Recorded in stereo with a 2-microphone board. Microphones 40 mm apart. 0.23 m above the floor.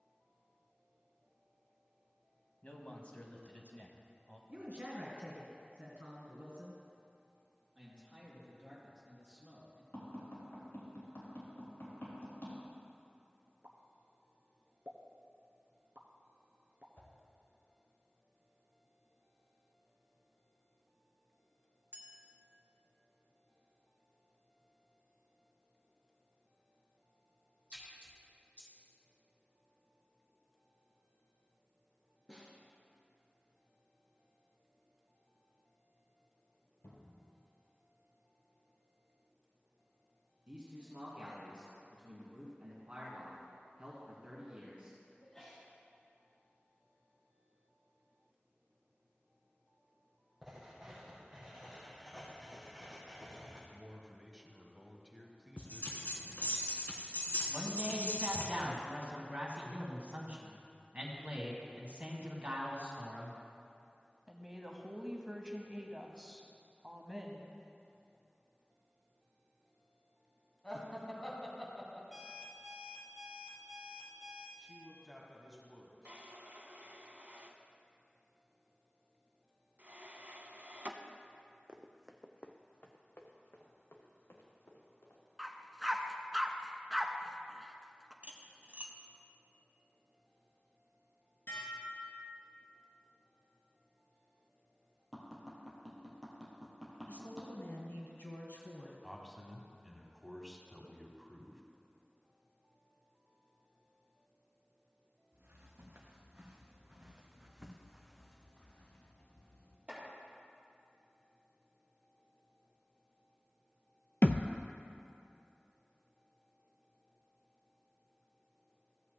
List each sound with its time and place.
2.6 s a man speaking: 35° left (ahead or behind), 1.1 m
4.5 s a man speaking: 50° right (ahead or behind), 2.5 m
7.8 s a man speaking: 20° right (ahead or behind), 3.5 m
9.9 s tapping: 55° left (ahead or behind), 3.5 m
13.6 s a pop: 40° right (ahead or behind), 1.1 m
17.0 s a whoosh: 65° left (ahead or behind), 1.8 m
21.9 s a clink: 55° right (ahead or behind), 1.7 m
27.7 s a splash: 35° right (ahead or behind), 3.5 m
32.3 s a snare drum: 15° left (ahead or behind), 2 m
36.8 s a cupboard door: 75° left (ahead or behind), 3 m
40.5 s a man speaking: 30° right (ahead or behind), 2.5 m
45.2 s a sneeze: 10° left (ahead or behind), 2.5 m
50.4 s writing: 5° right (ahead or behind), 4 m
53.7 s a man speaking: 20° right (ahead or behind), 1.0 m
55.6 s a bell: 55° left (ahead or behind), 1.1 m
57.5 s a man speaking: 40° right (ahead or behind), 1.8 m
64.3 s a woman speaking: 20° right (ahead or behind), 1.1 m
70.6 s laughter: 20° left (ahead or behind), 1.7 m
72.1 s an alarm clock: centre (ahead or behind), 3 m
74.6 s a woman speaking: 10° left (ahead or behind), 1.2 m
76.0 s a drawer: 45° right (ahead or behind), 0.7 m
81.7 s running footsteps: 25° right (ahead or behind), 0.8 m; by 85.2 s 80° left, 3.5 m
85.4 s a dog barking: 5° right (ahead or behind), 0.6 m
88.2 s cutlery clinking: 40° right (ahead or behind), 0.9 m
91.5 s dishes clattering: 60° left (ahead or behind), 2.5 m
95.1 s tapping: centre (ahead or behind), 2.5 m
97.1 s a woman speaking: 60° left (ahead or behind), 3 m
99.0 s a man speaking: 5° right (ahead or behind), 1.2 m
105.3 s footsteps: 55° right (ahead or behind), 2 m; by 109.8 s 55° left (ahead or behind), 1.5 m
109.9 s chopping: 25° right (ahead or behind), 4 m
114.2 s a thud: 55° left (ahead or behind), 0.5 m